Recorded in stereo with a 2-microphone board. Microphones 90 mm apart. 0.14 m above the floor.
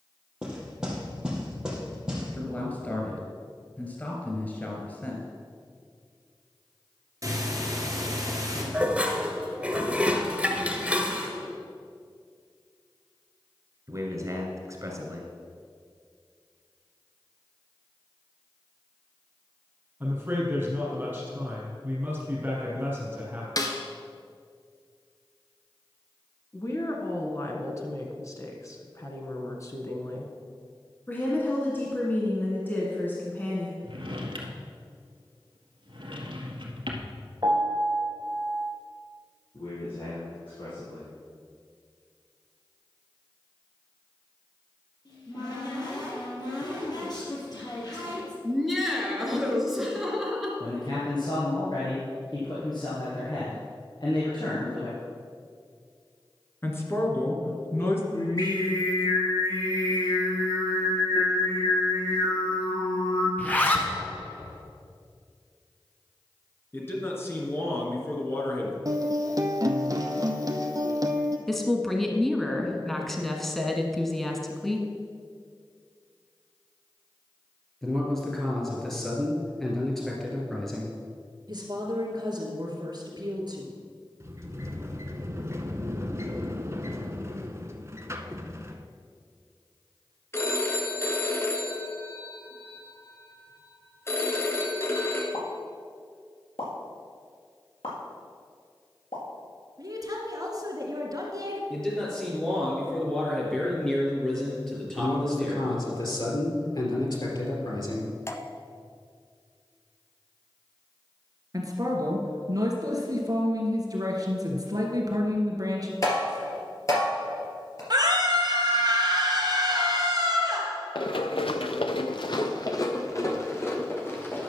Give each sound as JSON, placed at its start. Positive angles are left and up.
{"t": 0.4, "sound": "knocking", "side_deg": -10, "distance_m": 3.0}
{"t": 2.3, "sound": "a man speaking", "side_deg": 25, "distance_m": 2.0}
{"t": 7.2, "sound": "breathing", "side_deg": -40, "distance_m": 2.5}
{"t": 8.7, "sound": "dishes clattering", "side_deg": -15, "distance_m": 1.4}
{"t": 13.9, "sound": "a man speaking", "side_deg": -35, "distance_m": 2.0}
{"t": 20.0, "sound": "a man speaking", "side_deg": -20, "distance_m": 4.5}
{"t": 23.6, "sound": "a snare drum", "side_deg": 45, "distance_m": 1.3}
{"t": 26.5, "sound": "a woman speaking", "side_deg": 35, "distance_m": 1.6}
{"t": 31.1, "sound": "a woman speaking", "side_deg": 20, "distance_m": 1.8}
{"t": 33.8, "sound": "a drawer", "side_deg": -70, "distance_m": 1.6}
{"t": 37.4, "sound": "a piano", "side_deg": -50, "distance_m": 2.5}
{"t": 39.5, "sound": "a man speaking", "side_deg": 60, "distance_m": 4.0}
{"t": 45.0, "sound": "a cupboard door", "side_deg": 50, "distance_m": 3.5}
{"t": 48.4, "sound": "laughter", "side_deg": 0, "distance_m": 2.5}
{"t": 50.6, "sound": "a man speaking", "side_deg": 50, "distance_m": 2.5}
{"t": 56.6, "sound": "a man speaking", "side_deg": 30, "distance_m": 2.0}
{"t": 58.1, "sound": "singing", "side_deg": 55, "distance_m": 2.5}
{"t": 63.4, "sound": "a zipper", "side_deg": 20, "distance_m": 1.4}
{"t": 66.7, "sound": "a man speaking", "side_deg": 25, "distance_m": 2.0}
{"t": 68.8, "sound": "a guitar", "side_deg": -40, "distance_m": 1.0}
{"t": 71.5, "sound": "a woman speaking", "side_deg": 5, "distance_m": 1.3}
{"t": 77.8, "sound": "a man speaking", "side_deg": 5, "distance_m": 1.9}
{"t": 81.5, "sound": "a woman speaking", "side_deg": -50, "distance_m": 2.5}
{"t": 84.2, "sound": "a sliding door", "side_deg": -30, "distance_m": 0.8}
{"t": 90.3, "sound": "a phone ringing", "side_deg": 30, "distance_m": 1.3}
{"t": 95.3, "sound": "a pop", "side_deg": 85, "distance_m": 4.0}
{"t": 99.8, "sound": "a woman speaking", "side_deg": -45, "distance_m": 2.0}
{"t": 101.7, "sound": "a man speaking", "side_deg": 5, "distance_m": 3.5}
{"t": 105.0, "sound": "a man speaking", "side_deg": 55, "distance_m": 2.5}
{"t": 108.3, "sound": "dripping", "side_deg": 30, "distance_m": 0.7}
{"t": 111.5, "sound": "a man speaking", "side_deg": -45, "distance_m": 2.0}
{"t": 116.0, "sound": "tapping", "side_deg": 40, "distance_m": 3.0}
{"t": 117.9, "sound": "a scream", "side_deg": -50, "distance_m": 2.5}
{"t": 121.0, "sound": "running footsteps", "side_deg": 60, "distance_m": 1.0}